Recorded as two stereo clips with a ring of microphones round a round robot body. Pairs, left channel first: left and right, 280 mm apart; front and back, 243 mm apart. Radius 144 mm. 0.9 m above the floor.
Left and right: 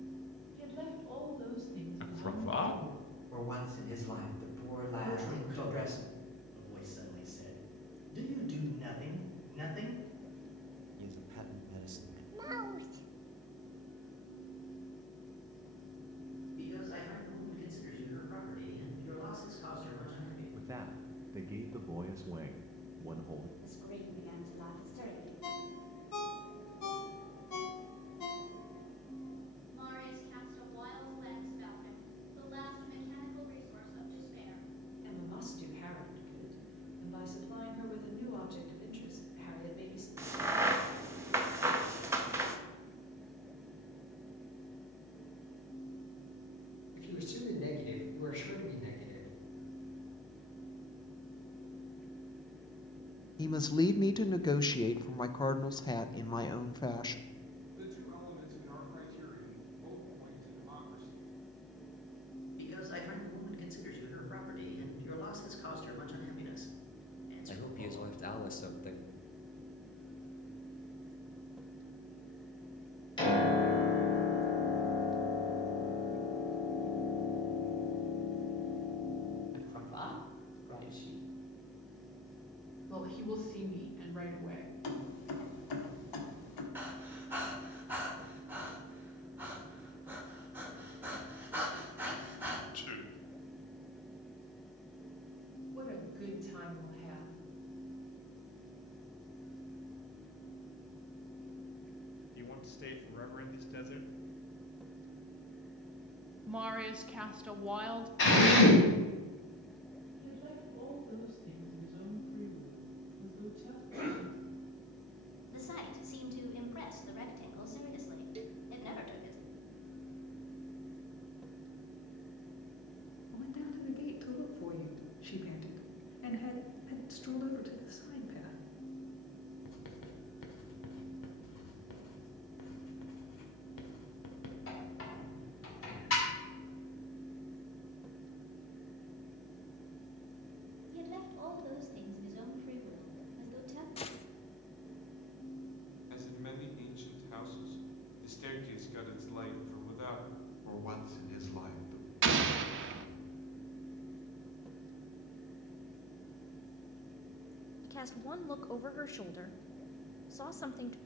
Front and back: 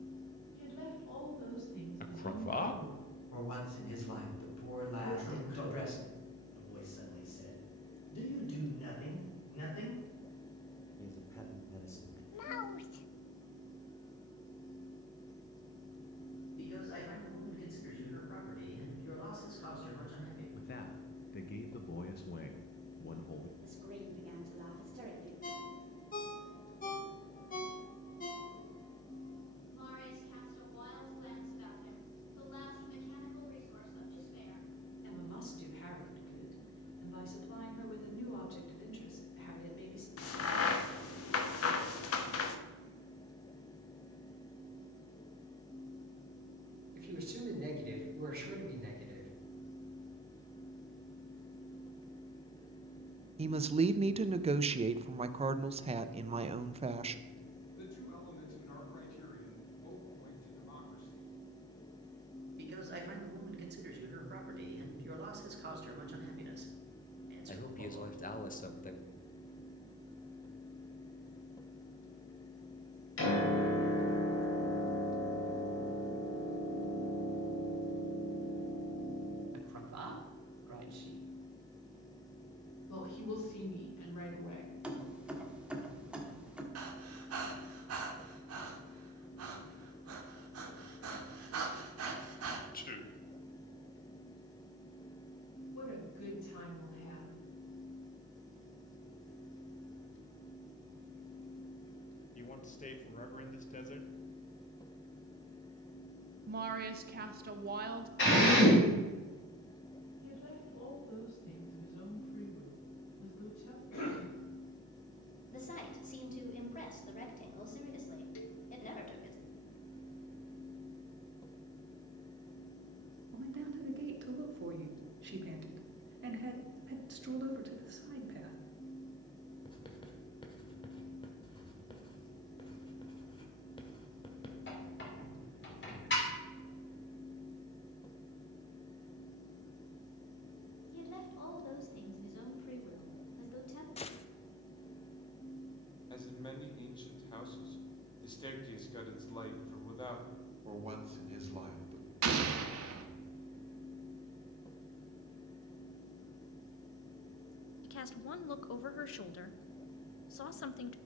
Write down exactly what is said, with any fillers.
A cravat? For once in his life, the poor lad Your didn't address. trouble, the voice suddenly said. Do you do nothing? Nothing? He is a patent medicine man. Mouse! Because I find the woman considers you her property, and your loss has caused her much unhappiness. With that, they gave the boy a swing, one hole. Scream began to laugh hysterically. Marius cast a wild glance about him, the last mechanical resource of despair. Emma must do Harriet good, and by supplying her with a new object of interest, Harriet may be... If you assume the negative, you are sure to be negative. He must leave me to negotiate for my cardinal's hat in my own fashion. The two elements in our criterion both point to democracy. Because I find the woman considers you her property, and your loss has caused her much unhappiness. Answer I hope you left Alice something. A cravat? Cried she. Well, he will see me, and right away. Two. What a good time we'll have. You want to stay forever in this desert? Marius cast a wild... He had left all those things of his own free will, as though touched. The sight seemed to impress the rectangle seriously. It never took it. I went down to the gate to look for you, she panted, and had, had strolled over to the side path. He had left all those things of his own free will, as though tempted. As in many ancient houses, the staircase got its light from without. For once in his life, the He cast one look over her shoulder, saw something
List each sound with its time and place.
0.5 s a woman speaking: straight ahead, 4.5 m; by 3.0 s 35° right, 4 m
2.0 s a man speaking: 50° left, 1.2 m
3.3 s a man speaking: 10° left, 3.5 m
5.0 s a man speaking: straight ahead, 3 m
11.0 s a man speaking: 80° right, 1.0 m
12.3 s a child speaking: 10° right, 0.6 m
16.6 s a man speaking: 30° left, 3 m
20.5 s a man speaking: 15° right, 0.6 m
23.6 s a woman speaking: 120° left, 2.5 m
25.4 s a ringtone: 55° left, 1.3 m
29.7 s a woman speaking: 30° right, 4.5 m
35.0 s a woman speaking: 35° left, 3.5 m
40.2 s a crack: 10° right, 1.0 m
47.0 s a man speaking: 130° left, 3.5 m
53.4 s a woman speaking: 150° left, 0.5 m
57.7 s a man speaking: 15° right, 3 m
62.6 s a man speaking: 135° left, 2.5 m
67.5 s a man speaking: 40° left, 1.1 m
73.2 s a piano: 15° left, 4 m
79.5 s a man speaking: 165° left, 2.5 m
82.9 s a woman speaking: 5° left, 3.5 m
84.8 s keys jangling: 95° left, 1.4 m
86.8 s breathing: 170° right, 1.6 m
92.7 s a man speaking: 55° left, 1.3 m
95.7 s a woman speaking: straight ahead, 4.5 m
102.3 s a man speaking: 50° left, 1.1 m
106.5 s a woman speaking: 175° right, 1.0 m
108.2 s a drill: 40° left, 3.5 m
110.2 s a woman speaking: 20° right, 5 m
113.9 s a cough: 10° left, 5 m
115.5 s a woman speaking: 60° left, 2 m
118.3 s a cowbell: 25° right, 0.8 m
123.3 s a woman speaking: 135° left, 1.7 m
129.7 s writing: 70° left, 1.6 m
134.7 s a squeak: 45° left, 2.5 m
140.9 s a woman speaking: 25° right, 1.9 m
144.0 s a gunshot: 40° left, 0.5 m
146.1 s a man speaking: 70° left, 1.8 m
150.7 s a man speaking: 115° left, 1.7 m
152.2 s an explosion: 140° right, 0.8 m
157.8 s a woman speaking: 10° left, 0.6 m